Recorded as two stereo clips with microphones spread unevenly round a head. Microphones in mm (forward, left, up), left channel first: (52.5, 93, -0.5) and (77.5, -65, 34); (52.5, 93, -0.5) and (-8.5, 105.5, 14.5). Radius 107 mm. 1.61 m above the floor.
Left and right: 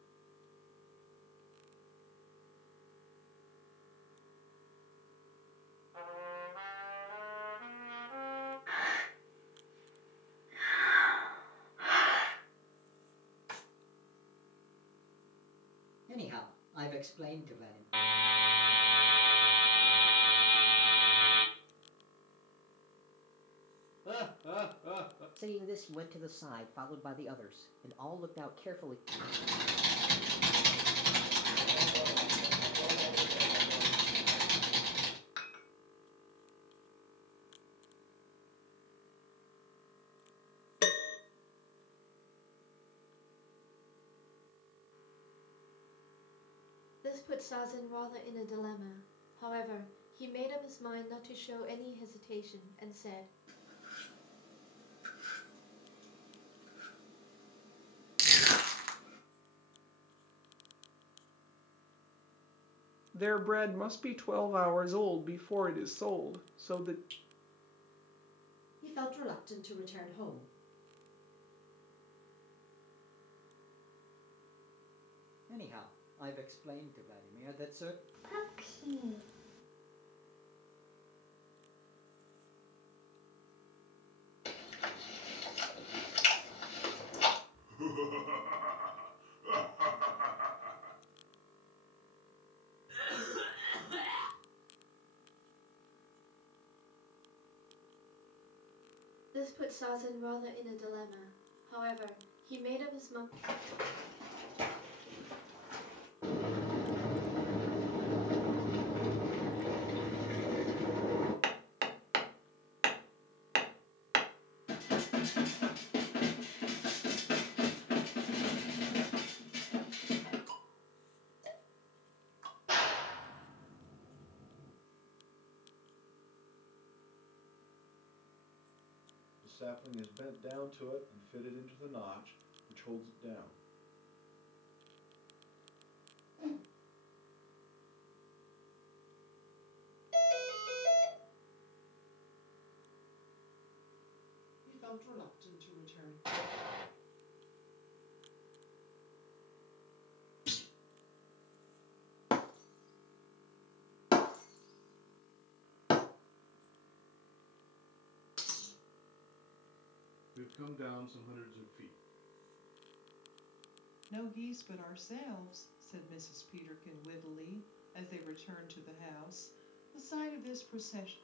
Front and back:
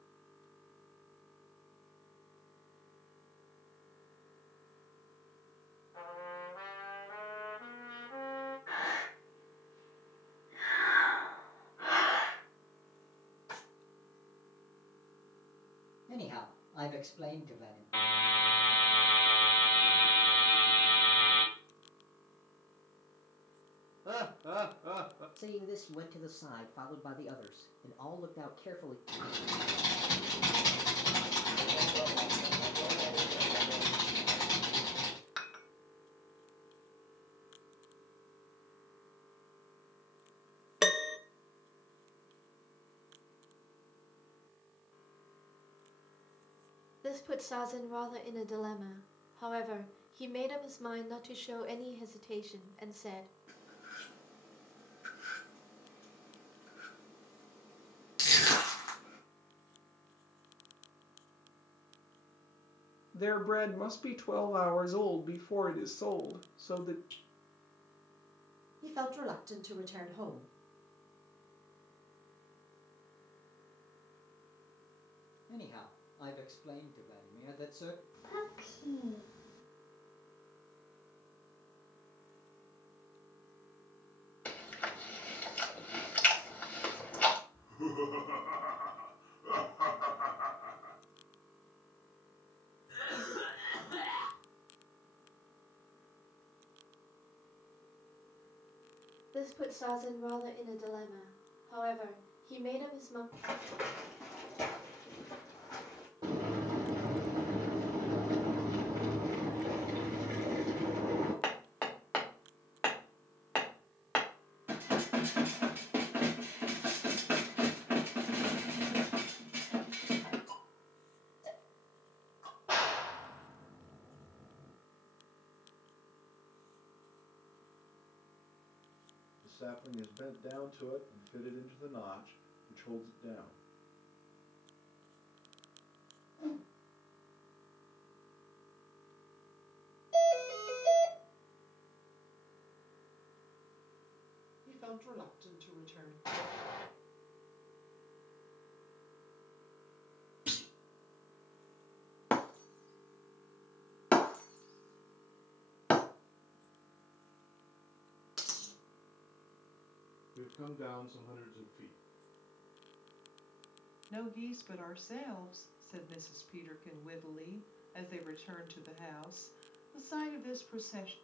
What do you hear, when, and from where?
5.9 s a trumpet: 25° right, 2 m
8.7 s breathing: 85° right, 3.5 m
13.5 s a drawer: 65° right, 4 m
16.1 s a man speaking: 80° right, 3.5 m
17.9 s a buzzer: 45° right, 1.2 m
24.1 s laughter: 170° left, 0.9 m
25.4 s a man speaking: 10° right, 0.5 m
29.1 s typing on a keyboard: 70° right, 2 m
35.4 s dishes clattering: 85° left, 1.6 m
40.8 s a piano: 105° left, 0.6 m
47.0 s a woman speaking: 80° left, 1.0 m
53.5 s cutlery clinking: 130° right, 1.2 m
58.2 s crushing: 55° right, 0.9 m
63.1 s a woman speaking: straight ahead, 0.7 m
67.1 s a finger snap: 65° right, 2.5 m
68.8 s a woman speaking: 155° left, 1.4 m
75.5 s a man speaking: 5° right, 0.8 m
78.1 s a child speaking: straight ahead, 1.6 m
84.5 s chewing: 60° left, 1.7 m
87.5 s laughter: 45° right, 3.5 m
92.9 s a cough: 30° right, 3 m
99.3 s a woman speaking: 95° right, 1.7 m
103.3 s running footsteps: 160° right, 2 m; by 106.1 s 60° right, 3 m
106.2 s boiling: 160° right, 1.5 m
111.4 s hammering: 100° right, 0.6 m
114.7 s dishes clattering: 140° left, 1.2 m
120.5 s ticking: 60° right, 1.4 m
122.7 s a clap: 120° right, 1.1 m
129.4 s a man speaking: 25° right, 2 m
136.4 s a whoosh: 50° right, 3 m
140.1 s a doorbell: 55° right, 4 m
144.7 s a woman speaking: 100° left, 1.9 m
146.2 s an explosion: 25° right, 1.3 m
150.5 s a clunk: 115° left, 1.8 m
152.3 s breaking glass: 60° left, 0.9 m
158.4 s a dropped coin: 155° right, 1.6 m
160.3 s a man speaking: 80° right, 1.0 m
164.1 s a woman speaking: 55° left, 1.5 m